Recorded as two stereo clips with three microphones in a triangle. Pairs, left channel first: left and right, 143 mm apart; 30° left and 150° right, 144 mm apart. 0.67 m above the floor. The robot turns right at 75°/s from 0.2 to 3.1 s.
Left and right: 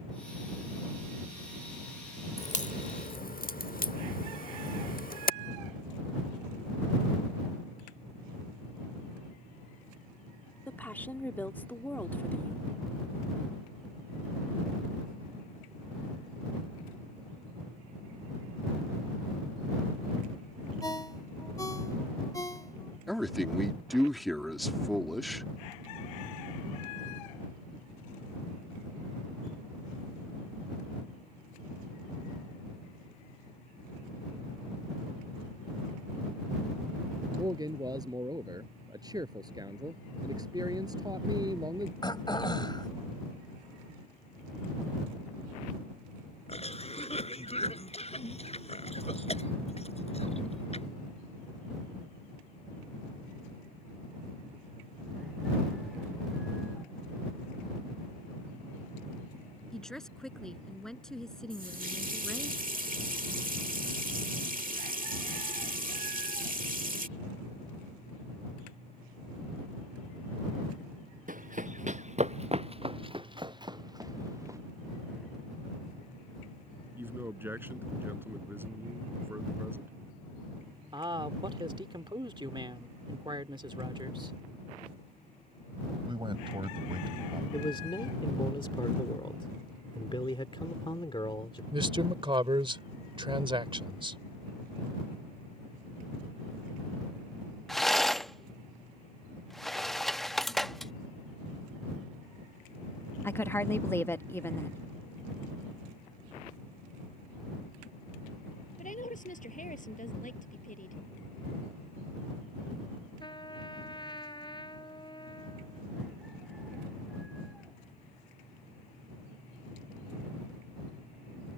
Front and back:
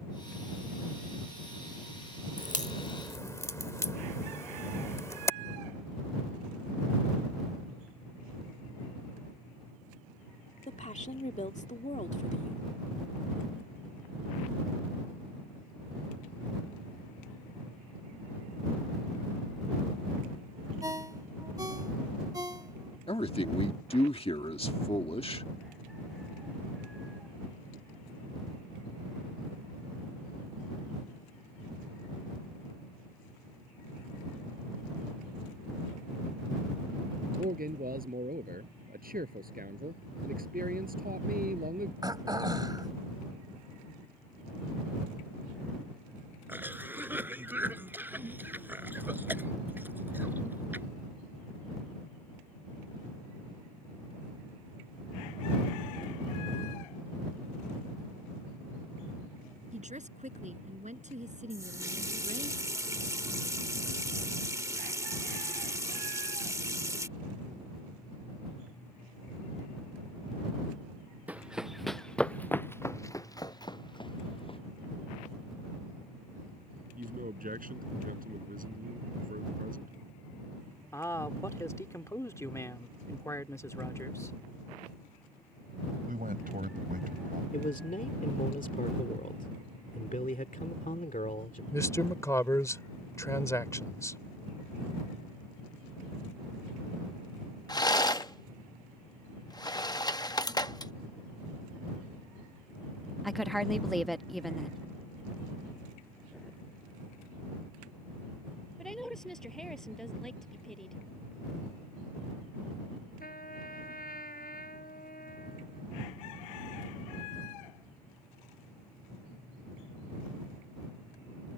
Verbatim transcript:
The passion rebuilds the world for the youth. Everything we do here is foolish. Morgan was, moreover, a cheerful scoundrel, and experience taught me long ago. He dressed quickly and went to his sitting room and raised. Objection to the gentleman visiting you for the present? Ah, what has decomposed you, ma'am? Inquired Missus Rogers. We went toward the winking hall. It was night in Mona's part of the world, and Billy had come upon the girl. Mister Macawber's transactions. I could hardly believe it, even then. Mister Harrison doesn't like to be pitied.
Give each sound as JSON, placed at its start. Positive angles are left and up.
{"t": 2.4, "sound": "a crack", "azimuth_deg": 45}
{"t": 10.7, "sound": "a woman speaking", "azimuth_deg": 15}
{"t": 20.8, "sound": "a ringtone", "azimuth_deg": 150}
{"t": 23.1, "sound": "a man speaking", "azimuth_deg": 0}
{"t": 37.4, "sound": "a man speaking", "azimuth_deg": -155}
{"t": 42.0, "sound": "throat clearing", "azimuth_deg": 150}
{"t": 46.5, "sound": "a cough", "azimuth_deg": 135}
{"t": 59.7, "sound": "a woman speaking", "azimuth_deg": 175}
{"t": 61.5, "sound": "a running tap", "azimuth_deg": -80}
{"t": 71.3, "sound": "running footsteps", "azimuth_deg": -70}
{"t": 77.0, "sound": "a man speaking", "azimuth_deg": -165}
{"t": 80.9, "sound": "a man speaking", "azimuth_deg": -40}
{"t": 86.0, "sound": "a man speaking", "azimuth_deg": -145}
{"t": 87.5, "sound": "a man speaking", "azimuth_deg": 40}
{"t": 91.7, "sound": "a man speaking", "azimuth_deg": -40}
{"t": 97.7, "sound": "a rattle", "azimuth_deg": 0}
{"t": 103.2, "sound": "a woman speaking", "azimuth_deg": 120}
{"t": 108.8, "sound": "a woman speaking", "azimuth_deg": 115}
{"t": 113.2, "sound": "a trumpet", "azimuth_deg": 30}